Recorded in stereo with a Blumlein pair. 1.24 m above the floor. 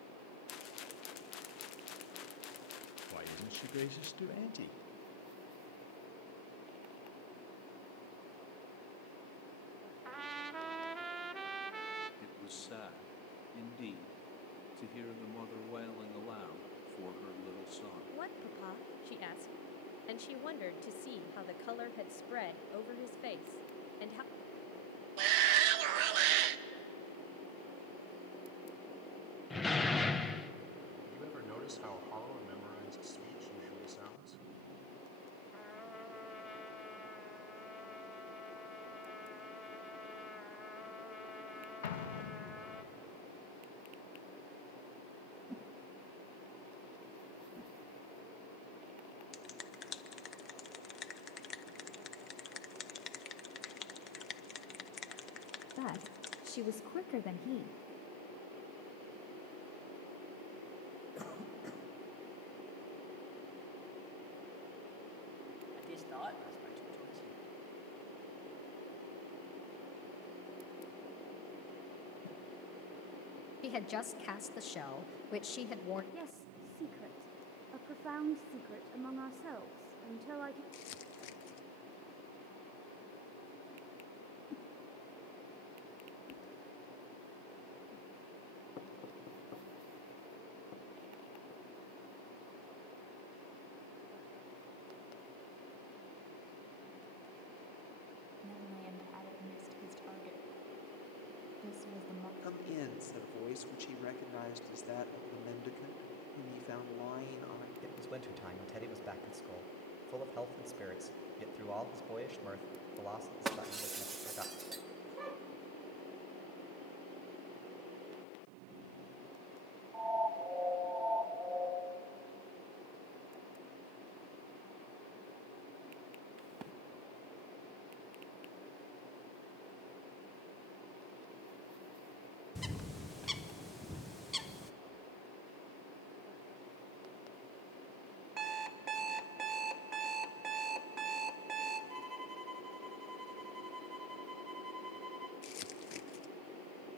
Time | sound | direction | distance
0.5 | a rattle | 35° left | 0.5 m
3.1 | a man speaking | 65° left | 0.5 m
10.1 | a trumpet | 15° right | 0.6 m
12.2 | a man speaking | 25° left | 1.1 m
18.1 | a woman speaking | 50° left | 0.5 m
25.2 | a shout | 45° right | 0.7 m
29.5 | a door slam | 10° left | 0.8 m
31.1 | a man speaking | 15° right | 1.8 m
35.5 | a trumpet | 5° left | 1.3 m
41.8 | an explosion | 65° left | 1.0 m
45.5 | a whoosh | 5° right | 0.9 m
49.3 | a finger snap | 25° left | 0.8 m
55.8 | a woman speaking | 45° left | 0.6 m
61.1 | a cough | 20° left | 1.5 m
65.8 | a man speaking | straight ahead | 1.8 m
72.2 | a whoosh | 60° left | 0.9 m
73.6 | a woman speaking | 25° left | 0.8 m
76.1 | a woman speaking | 20° right | 0.5 m
80.7 | crumpling | 45° left | 0.6 m
84.5 | a whoosh | 35° left | 1.1 m
88.8 | knocking | 40° left | 1.5 m
98.4 | a woman speaking | 10° right | 2.0 m
102.4 | a woman speaking | 50° left | 1.3 m
107.8 | a man speaking | 5° right | 1.8 m
113.5 | breaking glass | 15° right | 1.1 m
119.9 | a siren | 10° right | 2 m
126.4 | a crack | 30° right | 1.5 m
132.6 | a bird | straight ahead | 0.6 m
138.4 | an alarm clock | 20° right | 1.2 m
141.9 | a violin | 10° right | 0.8 m
145.4 | crumpling | 40° left | 0.5 m